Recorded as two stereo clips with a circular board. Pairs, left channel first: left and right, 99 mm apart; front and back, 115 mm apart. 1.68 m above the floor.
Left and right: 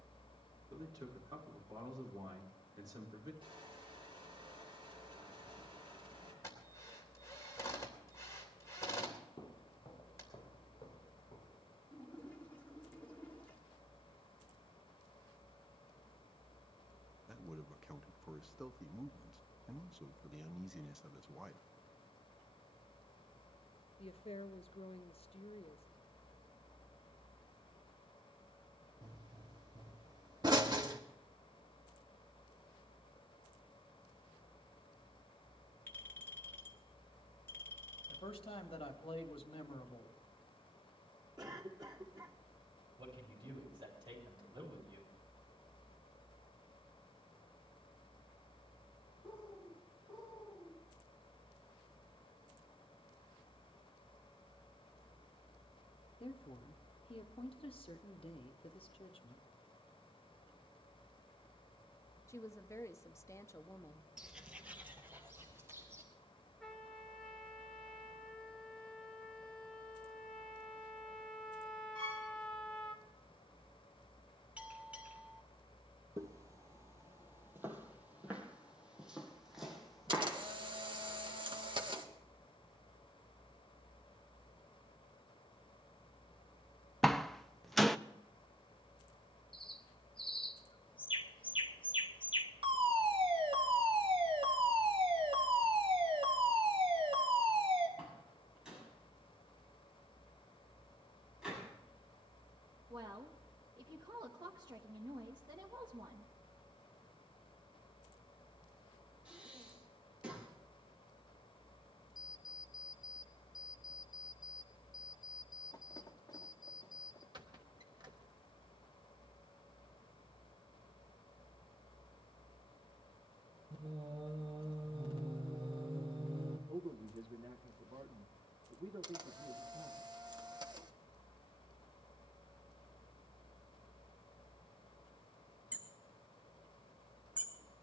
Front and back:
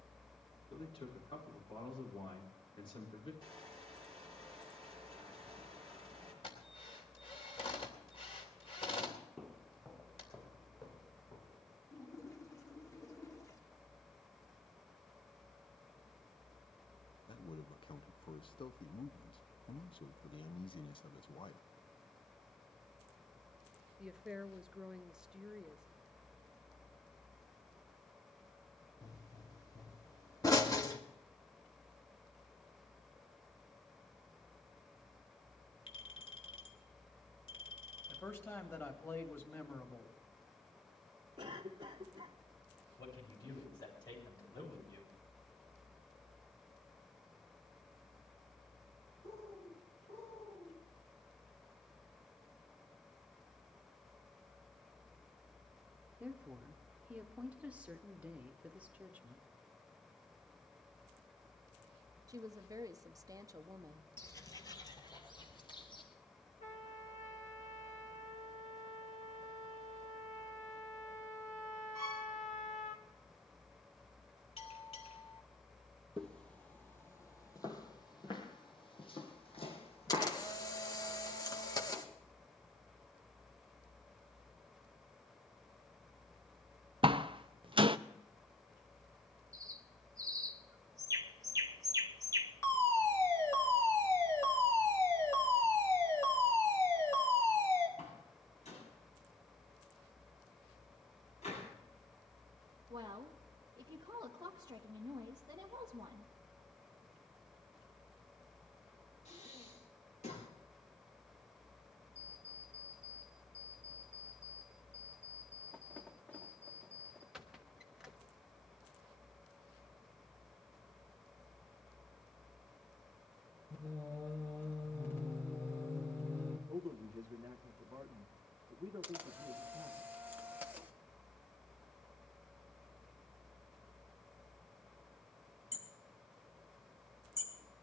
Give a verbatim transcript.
Billy took a couple of bottles of wine and some provisions. That would have accounted for his stealthy movements, and also for the uneasiness of his wife. The affair was growing mysterious. The first time that I played was memorable. What can you do except take them to live with you? Therefore, he appointed a certain day for this judgment. She was a very substantial woman. Well, if you call a clock striking a noise, then it was one. Ogilvy has been acting for Barton, but we don't think that he is a cat.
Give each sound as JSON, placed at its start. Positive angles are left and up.
{"t": 0.7, "sound": "a man speaking", "azimuth_deg": -40, "distance_m": 6.0}
{"t": 3.4, "sound": "crushing", "azimuth_deg": -55, "distance_m": 6.0}
{"t": 6.4, "sound": "a drill", "azimuth_deg": 30, "distance_m": 3.0}
{"t": 9.4, "sound": "footsteps", "azimuth_deg": 90, "distance_m": 2.0}
{"t": 11.9, "sound": "a splash", "azimuth_deg": 30, "distance_m": 1.4}
{"t": 17.3, "sound": "a man speaking", "azimuth_deg": -5, "distance_m": 0.6}
{"t": 24.0, "sound": "a woman speaking", "azimuth_deg": 95, "distance_m": 0.6}
{"t": 29.0, "sound": "a pop", "azimuth_deg": -55, "distance_m": 1.7}
{"t": 35.9, "sound": "a clink", "azimuth_deg": 25, "distance_m": 1.8}
{"t": 38.1, "sound": "a man speaking", "azimuth_deg": 70, "distance_m": 2.0}
{"t": 41.4, "sound": "a cough", "azimuth_deg": -135, "distance_m": 2.5}
{"t": 43.0, "sound": "a man speaking", "azimuth_deg": -50, "distance_m": 7.5}
{"t": 49.2, "sound": "a bird", "azimuth_deg": -10, "distance_m": 5.0}
{"t": 56.2, "sound": "a woman speaking", "azimuth_deg": 100, "distance_m": 0.9}
{"t": 62.3, "sound": "a woman speaking", "azimuth_deg": 135, "distance_m": 0.7}
{"t": 64.2, "sound": "footsteps", "azimuth_deg": -15, "distance_m": 1.8}
{"t": 66.6, "sound": "a trumpet", "azimuth_deg": 5, "distance_m": 2.0}
{"t": 72.0, "sound": "a violin", "azimuth_deg": -60, "distance_m": 5.5}
{"t": 74.6, "sound": "a bell", "azimuth_deg": -15, "distance_m": 2.5}
{"t": 76.2, "sound": "footsteps", "azimuth_deg": -80, "distance_m": 2.0}
{"t": 80.1, "sound": "a camera shutter", "azimuth_deg": -55, "distance_m": 1.7}
{"t": 87.0, "sound": "a door slam", "azimuth_deg": 180, "distance_m": 0.6}
{"t": 89.5, "sound": "a bird", "azimuth_deg": 120, "distance_m": 0.9}
{"t": 92.6, "sound": "a fire alarm", "azimuth_deg": -65, "distance_m": 2.0}
{"t": 98.0, "sound": "a door slam", "azimuth_deg": -5, "distance_m": 7.5}
{"t": 102.9, "sound": "a woman speaking", "azimuth_deg": -130, "distance_m": 1.5}
{"t": 109.2, "sound": "breathing", "azimuth_deg": -10, "distance_m": 4.0}
{"t": 112.2, "sound": "an alarm clock", "azimuth_deg": 70, "distance_m": 1.4}
{"t": 117.3, "sound": "a squeak", "azimuth_deg": -95, "distance_m": 1.3}
{"t": 123.7, "sound": "singing", "azimuth_deg": -70, "distance_m": 2.5}
{"t": 126.7, "sound": "a man speaking", "azimuth_deg": -115, "distance_m": 1.4}
{"t": 129.0, "sound": "a camera shutter", "azimuth_deg": -110, "distance_m": 0.9}
{"t": 135.7, "sound": "hammering", "azimuth_deg": -15, "distance_m": 2.5}